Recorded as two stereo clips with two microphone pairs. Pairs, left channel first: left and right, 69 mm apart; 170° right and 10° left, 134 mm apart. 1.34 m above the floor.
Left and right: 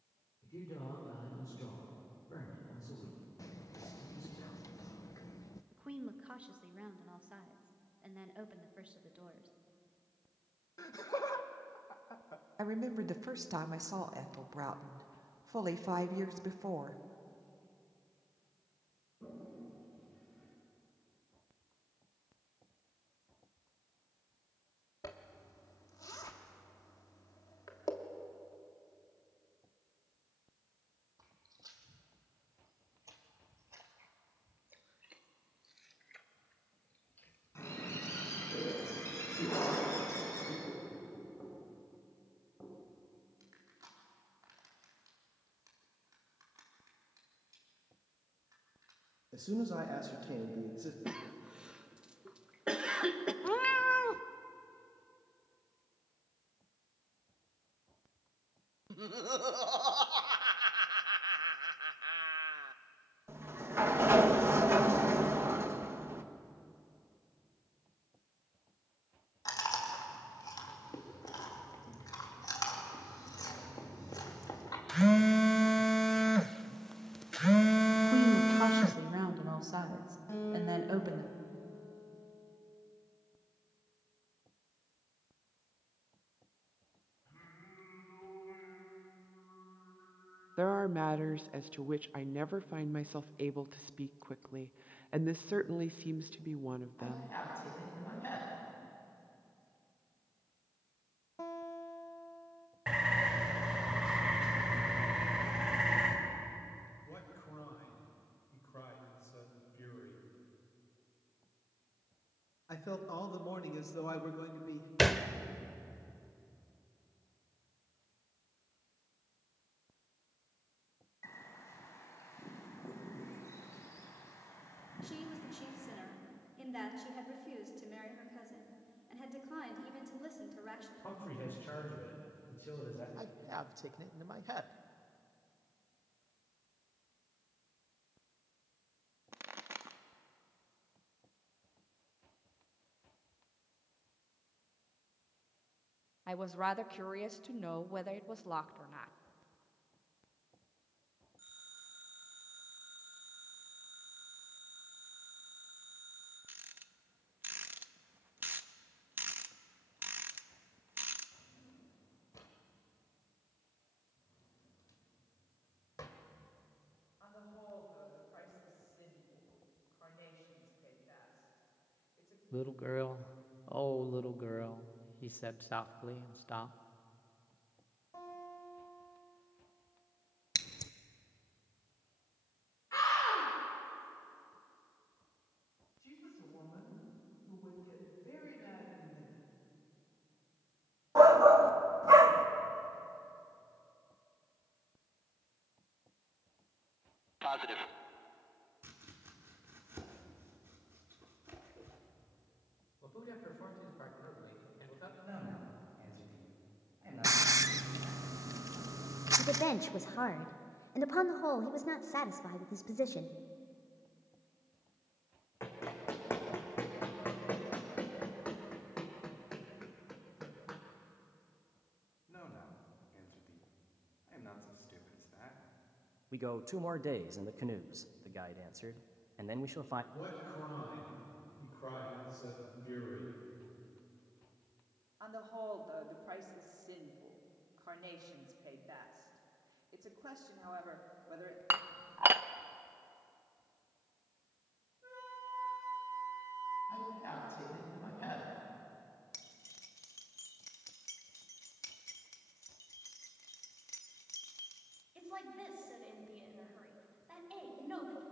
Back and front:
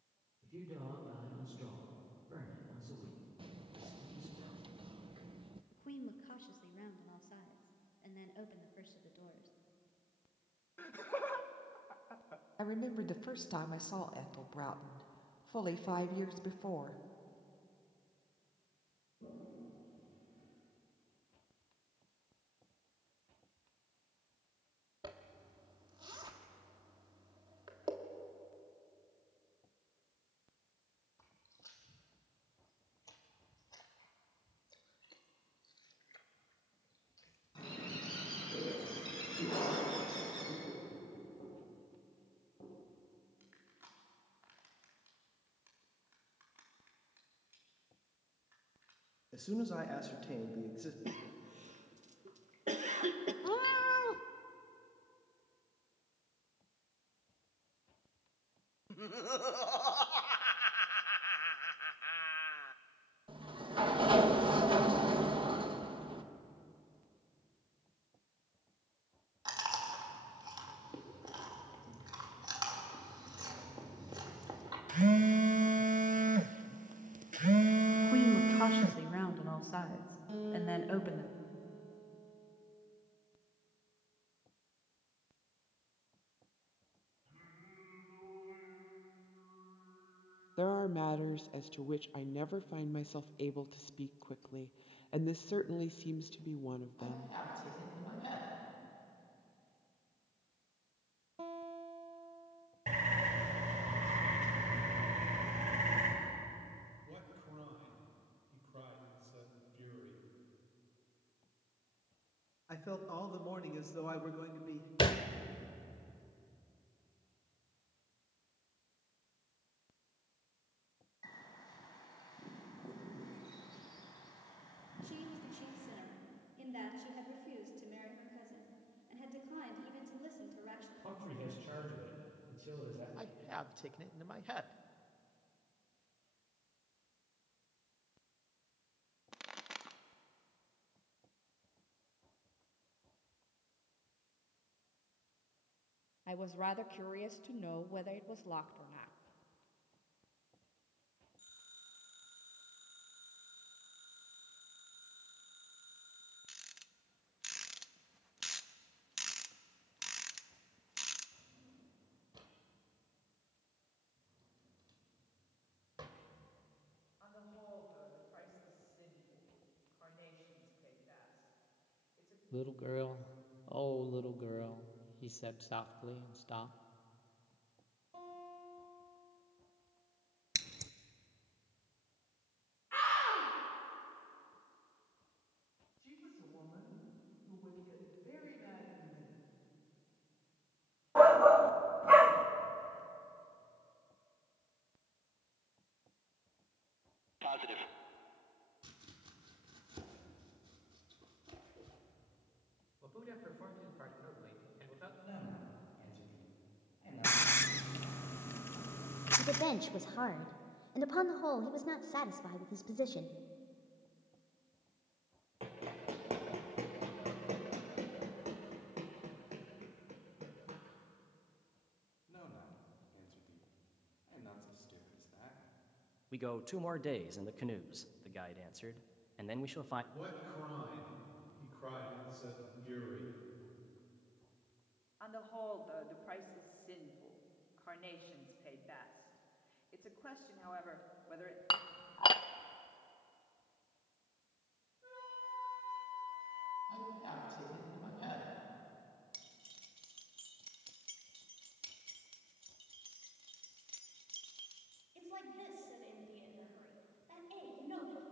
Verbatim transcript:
If your dog died on straw, burn it once a week. Something to tell the dog. Queen looked cautiously round on all sides, and then opened the first of the doors. I remembered the first time I saw Ethel Broughton, fully five years before. As soon as I ascertained the existence... Cautiously round on all sides, and then opened the... There are matters as to which I never find myself able to speak quickly, and this certainly seems to be one of them. I have taken him on meth. What crime? He cried with sudden fury. I felt all the morning as though I were going to be... She was the chief sinner, in that she had refused to marry her cousin, and had declined even to listen to rational... Humphrey has charge of it, until it is executed. I have taken it into my head. I was rather curious to know whether it was locked or not. On the whole, though, the price was sinful. Carnations pay best. It's a... Little girl, oh little girl, he said softly and stopped. She was a woman who would get very mad in a minute. Positive. Wabuda performed his part nobly, and without... No, no, answered Peter. I am not... The bench was hard, and upon the whole he was not satisfied with his position. No, no, answered Peter. I am not so stupid as that. We go two more days in the canoes, the guide answered, and then we shall find... What crime? He cried with sudden fury. On the whole, though, the price was sinful. Carnations pay best. It's a question, however, whether it... I have taken it into my head. It's like this, said Aunt Bee in a hurry. That egg, you know that...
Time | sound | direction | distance
0.4 | a man speaking | 70° left | 5 m
3.4 | whispering | 60° left | 0.5 m
5.7 | a woman speaking | 165° right | 1.7 m
10.8 | laughter | 115° left | 1.7 m
12.6 | a woman speaking | 115° right | 1.3 m
19.2 | a toilet flushing | 175° left | 10 m
25.0 | a zipper | 65° left | 1.9 m
31.2 | footsteps | 100° right | 3.5 m
37.5 | a bird | 135° left | 8 m
40.6 | knocking | 165° left | 6.5 m
43.4 | crushing | 65° right | 4.5 m
49.3 | a man speaking | 85° right | 1.8 m
51.0 | a cough | 15° right | 1.5 m
53.4 | a cat meowing | 150° left | 0.7 m
58.9 | laughter | 100° right | 0.7 m
63.3 | a sliding door | 40° right | 1.1 m
69.5 | chewing | 65° left | 3 m
74.9 | a phone buzzing | 5° left | 0.6 m
78.0 | a woman speaking | 95° right | 1.7 m
80.3 | a guitar | 40° left | 4 m
87.2 | singing | 50° left | 6.5 m
90.6 | a woman speaking | 150° right | 0.5 m
97.0 | a man speaking | 145° left | 9.5 m
101.4 | a guitar | 50° left | 1.2 m
102.9 | a bird | 15° right | 4.5 m
107.0 | a man speaking | 45° left | 5 m
112.7 | a man speaking | 120° left | 1.9 m
115.0 | a thud | 175° left | 1.3 m
121.2 | a bird | 130° left | 4 m
125.0 | a woman speaking | 5° right | 4.5 m
131.0 | a man speaking | 40° left | 5 m
133.2 | a man speaking | 75° right | 0.8 m
139.3 | a pop | 75° right | 0.9 m
146.3 | a woman speaking | 170° left | 0.7 m
151.4 | a phone ringing | 140° right | 6 m
156.5 | a rattle | 75° right | 0.7 m
161.4 | a drawer | 65° left | 2.5 m
167.2 | a woman speaking | 125° left | 7 m
172.5 | a man speaking | 150° left | 0.8 m
178.1 | a guitar | 50° left | 4.5 m
180.6 | scissors | 75° left | 0.7 m
182.9 | a scream | 115° left | 4 m
186.0 | a woman speaking | 125° left | 10 m
191.2 | a shout | 65° right | 1.9 m
197.4 | a man speaking | 10° right | 1.1 m
198.8 | chopping | 40° right | 2.5 m
203.0 | a man speaking | 85° left | 6 m
205.2 | a man speaking | 135° right | 8 m
207.2 | a hiss | 100° right | 0.7 m
209.4 | a woman speaking | 130° left | 1.1 m
215.6 | running footsteps | 45° left | 3.5 m
222.3 | a man speaking | 145° left | 3.5 m
226.3 | a man speaking | 80° right | 0.7 m
230.1 | a man speaking | 105° left | 6 m
235.2 | a woman speaking | 95° right | 2.5 m
241.7 | dishes clattering | 135° right | 0.6 m
245.0 | a flute | 50° right | 9 m
246.9 | a man speaking | 140° left | 8.5 m
249.3 | keys jangling | 55° left | 1.4 m
255.2 | a woman speaking | 20° right | 6 m